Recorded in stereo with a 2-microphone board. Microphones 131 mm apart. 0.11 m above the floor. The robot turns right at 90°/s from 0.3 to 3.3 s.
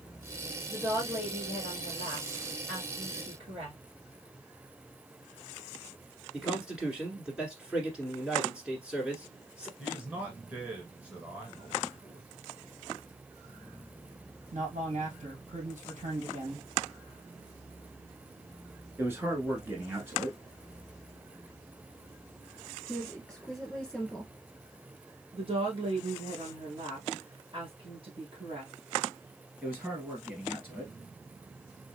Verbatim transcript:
The dog laid his head on her lap, asking to be caressed. The Constitution, the best frigate in the United States service... He's not dead, said I. Not long after, Prudence returned again. It was hard work getting out to it. It was exquisitely simple. The dog laid his head on her lap, asking to be caressed. It was hard work getting out to it.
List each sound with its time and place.
0.7 s a woman speaking: 5° left, 3 m; by 3.8 s 120° right, 3 m
6.3 s a man speaking: 5° right (ahead or behind), 1.6 m
9.8 s a man speaking: 10° right (ahead or behind), 1.6 m
14.5 s a man speaking: 65° right (ahead or behind), 3 m
19.0 s a man speaking: 15° right (ahead or behind), 1.1 m
22.9 s a woman speaking: 5° right (ahead or behind), 1.5 m
25.3 s a woman speaking: 40° right (ahead or behind), 2 m
29.6 s a man speaking: 15° right (ahead or behind), 1.9 m